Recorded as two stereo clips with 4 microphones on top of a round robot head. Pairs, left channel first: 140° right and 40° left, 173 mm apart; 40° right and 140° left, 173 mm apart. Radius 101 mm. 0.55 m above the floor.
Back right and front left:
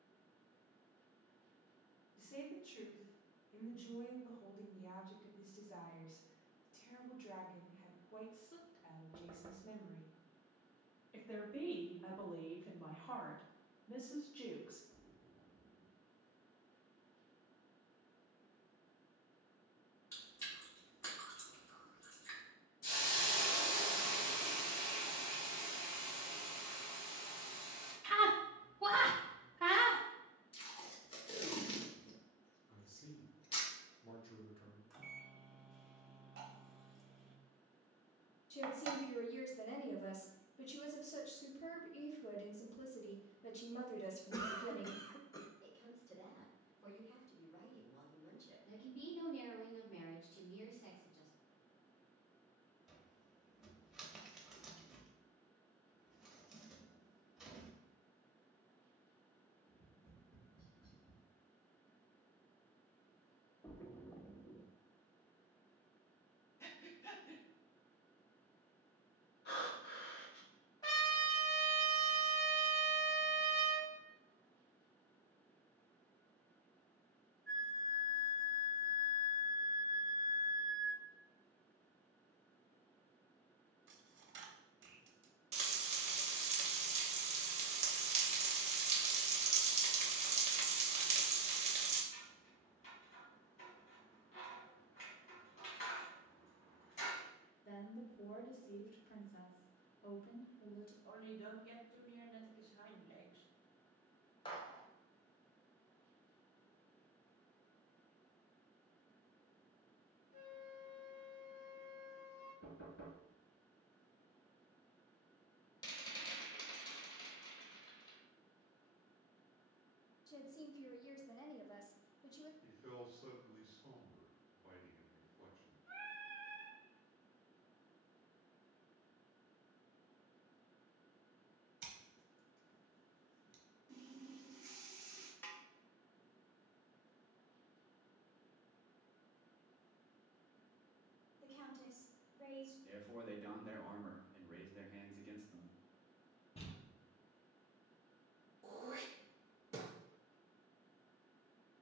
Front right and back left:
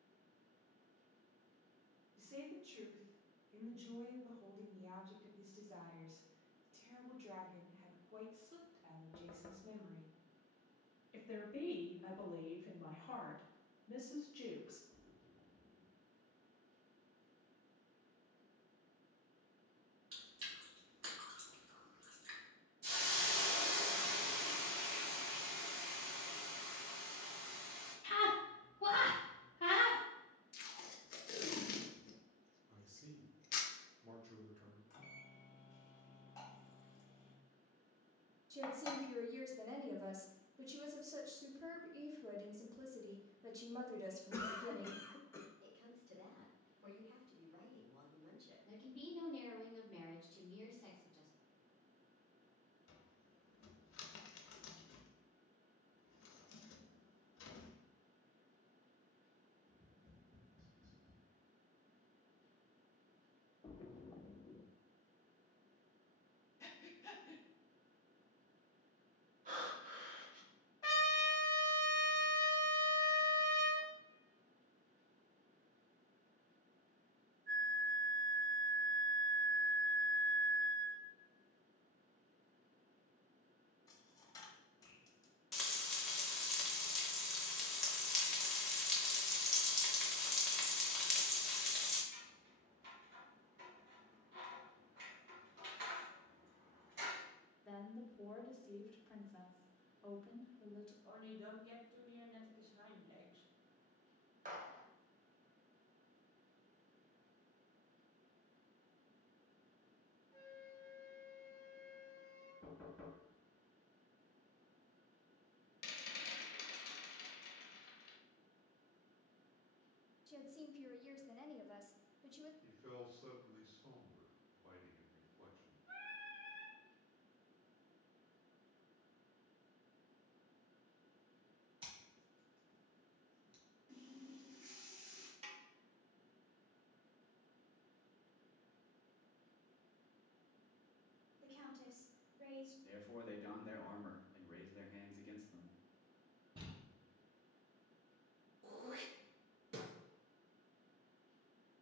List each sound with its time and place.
2.2 s a woman speaking: 175° right, 1.0 m
9.1 s knocking: 20° right, 0.7 m
11.1 s a woman speaking: 65° right, 1.0 m
14.9 s a splash: 80° left, 1.1 m
20.1 s chewing: 140° left, 1.6 m
22.8 s a hiss: straight behind, 1.2 m
28.0 s a scream: 40° right, 1.0 m
30.5 s tape being pulled: 80° right, 0.6 m
32.7 s a man speaking: 170° left, 1.2 m
34.9 s a microwave: 50° right, 0.9 m
36.4 s cutlery clinking: 35° left, 0.7 m
38.5 s a woman speaking: 155° right, 0.9 m
44.3 s a cough: 95° right, 0.7 m
45.6 s a woman speaking: 145° left, 1.6 m
48.6 s a woman speaking: 125° right, 1.4 m
52.9 s a cupboard door: 50° right, 0.6 m
59.7 s tapping: 165° left, 1.7 m
63.6 s a splash: 75° right, 0.6 m
66.6 s breathing: 90° right, 0.8 m
69.5 s breathing: 170° right, 0.8 m
70.8 s a trumpet: 90° right, 1.5 m
77.5 s a flute: 135° left, 1.0 m
83.9 s a dropped coin: 30° left, 0.7 m
85.5 s frying: 50° left, 1.0 m
92.1 s scissors: 170° left, 1.6 m
97.7 s a woman speaking: 125° right, 1.1 m
101.0 s a woman speaking: 155° right, 1.9 m
104.5 s a gunshot: 165° left, 0.7 m
110.3 s a flute: 110° right, 1.5 m
112.6 s knocking: 125° right, 2.0 m
115.8 s a rattle: 75° right, 0.8 m
120.3 s a woman speaking: 135° right, 0.6 m
122.6 s a man speaking: 125° left, 1.9 m
125.9 s singing: 135° left, 1.3 m
131.8 s scissors: 80° left, 1.0 m
133.9 s a running tap: 105° left, 1.1 m
135.4 s a snare drum: 150° left, 0.7 m
141.4 s a woman speaking: 145° left, 1.9 m
142.8 s a man speaking: 40° right, 0.9 m
146.6 s crumpling: 170° right, 0.8 m
148.6 s throat clearing: 110° left, 0.6 m